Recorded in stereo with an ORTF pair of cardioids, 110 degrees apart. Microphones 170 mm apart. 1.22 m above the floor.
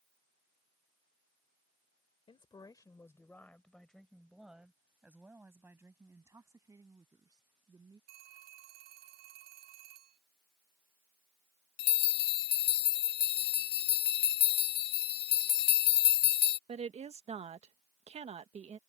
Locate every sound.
2.3 s a woman speaking: 30° left; by 8.0 s 20° right
8.1 s a phone ringing: 65° right
11.8 s a bell: 70° left
16.7 s a woman speaking: 35° right